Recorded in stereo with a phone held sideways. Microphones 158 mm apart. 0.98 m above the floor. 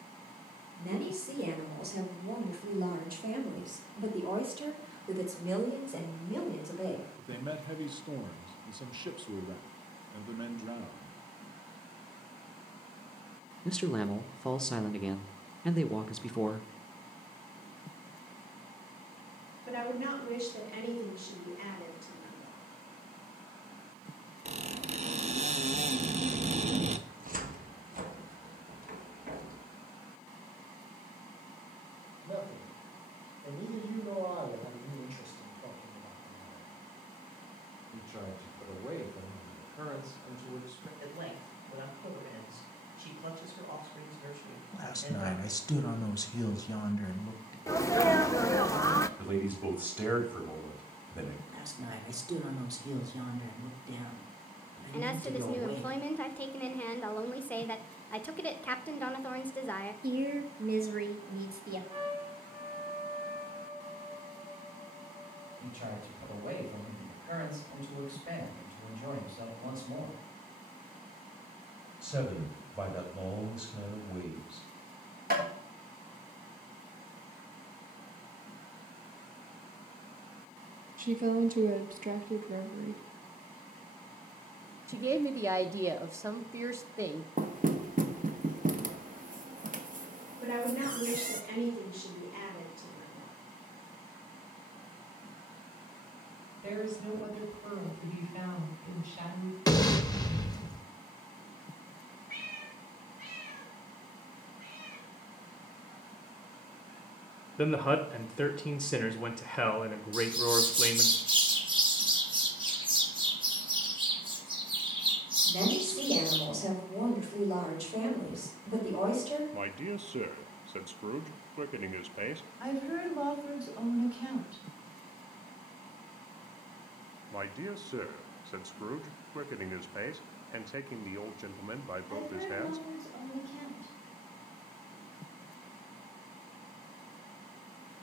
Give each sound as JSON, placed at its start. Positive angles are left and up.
{"t": 0.8, "sound": "a woman speaking", "side_deg": -80, "distance_m": 3.0}
{"t": 7.2, "sound": "a man speaking", "side_deg": -30, "distance_m": 0.8}
{"t": 13.7, "sound": "a man speaking", "side_deg": 5, "distance_m": 0.6}
{"t": 19.7, "sound": "a woman speaking", "side_deg": -75, "distance_m": 3.0}
{"t": 24.4, "sound": "a squeak", "side_deg": -45, "distance_m": 0.5}
{"t": 27.1, "sound": "a cupboard door", "side_deg": -60, "distance_m": 0.9}
{"t": 32.2, "sound": "a man speaking", "side_deg": -45, "distance_m": 4.5}
{"t": 37.9, "sound": "a man speaking", "side_deg": -20, "distance_m": 1.6}
{"t": 41.0, "sound": "a man speaking", "side_deg": -65, "distance_m": 4.0}
{"t": 44.7, "sound": "a man speaking", "side_deg": 20, "distance_m": 1.0}
{"t": 47.7, "sound": "a sneeze", "side_deg": 20, "distance_m": 0.6}
{"t": 49.2, "sound": "a man speaking", "side_deg": -10, "distance_m": 2.5}
{"t": 51.5, "sound": "a man speaking", "side_deg": -25, "distance_m": 1.9}
{"t": 54.9, "sound": "a woman speaking", "side_deg": 10, "distance_m": 0.9}
{"t": 60.0, "sound": "a woman speaking", "side_deg": -75, "distance_m": 1.3}
{"t": 61.9, "sound": "a trumpet", "side_deg": -35, "distance_m": 5.0}
{"t": 65.6, "sound": "a man speaking", "side_deg": -60, "distance_m": 5.0}
{"t": 72.0, "sound": "a man speaking", "side_deg": -5, "distance_m": 4.0}
{"t": 75.3, "sound": "tapping", "side_deg": -75, "distance_m": 3.0}
{"t": 81.0, "sound": "a woman speaking", "side_deg": -60, "distance_m": 0.9}
{"t": 84.9, "sound": "a woman speaking", "side_deg": -20, "distance_m": 0.6}
{"t": 87.4, "sound": "knocking", "side_deg": -55, "distance_m": 0.8}
{"t": 90.4, "sound": "a woman speaking", "side_deg": -65, "distance_m": 3.5}
{"t": 96.6, "sound": "a woman speaking", "side_deg": -55, "distance_m": 5.5}
{"t": 99.7, "sound": "an explosion", "side_deg": 25, "distance_m": 0.5}
{"t": 102.3, "sound": "a cat meowing", "side_deg": -60, "distance_m": 3.0}
{"t": 107.6, "sound": "a man speaking", "side_deg": 5, "distance_m": 0.8}
{"t": 110.1, "sound": "a bird", "side_deg": -30, "distance_m": 1.3}
{"t": 115.5, "sound": "a woman speaking", "side_deg": -40, "distance_m": 5.0}
{"t": 119.5, "sound": "a man speaking", "side_deg": -45, "distance_m": 0.6}
{"t": 122.6, "sound": "a woman speaking", "side_deg": -10, "distance_m": 3.0}
{"t": 127.3, "sound": "a man speaking", "side_deg": -25, "distance_m": 0.5}
{"t": 132.1, "sound": "a woman speaking", "side_deg": -25, "distance_m": 4.0}